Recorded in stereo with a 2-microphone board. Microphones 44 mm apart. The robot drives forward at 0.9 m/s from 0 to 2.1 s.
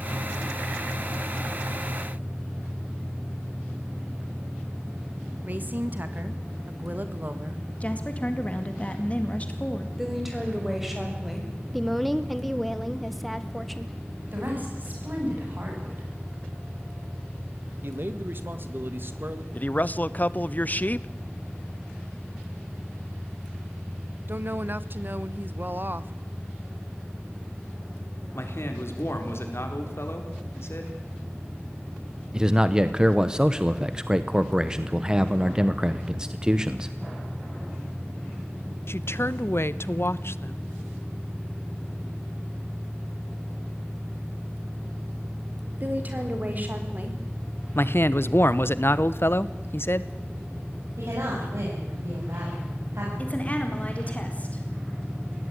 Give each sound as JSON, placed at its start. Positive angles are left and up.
{"t": 5.4, "sound": "a woman speaking", "side_deg": -40, "distance_m": 2.0}
{"t": 7.8, "sound": "a woman speaking", "side_deg": 30, "distance_m": 2.0}
{"t": 10.0, "sound": "a woman speaking", "side_deg": -5, "distance_m": 5.5}
{"t": 11.7, "sound": "a woman speaking", "side_deg": 0, "distance_m": 1.4}
{"t": 14.3, "sound": "a woman speaking", "side_deg": -40, "distance_m": 8.5}
{"t": 17.8, "sound": "a man speaking", "side_deg": -55, "distance_m": 1.7}
{"t": 19.5, "sound": "a man speaking", "side_deg": 40, "distance_m": 0.7}
{"t": 24.3, "sound": "a woman speaking", "side_deg": -50, "distance_m": 1.0}
{"t": 28.3, "sound": "a man speaking", "side_deg": 70, "distance_m": 4.0}
{"t": 32.3, "sound": "a man speaking", "side_deg": -15, "distance_m": 1.0}
{"t": 38.9, "sound": "a woman speaking", "side_deg": 65, "distance_m": 0.8}
{"t": 45.8, "sound": "a woman speaking", "side_deg": -40, "distance_m": 4.0}
{"t": 47.8, "sound": "a man speaking", "side_deg": 60, "distance_m": 1.0}
{"t": 51.0, "sound": "a woman speaking", "side_deg": -80, "distance_m": 7.0}
{"t": 53.2, "sound": "a woman speaking", "side_deg": 35, "distance_m": 4.0}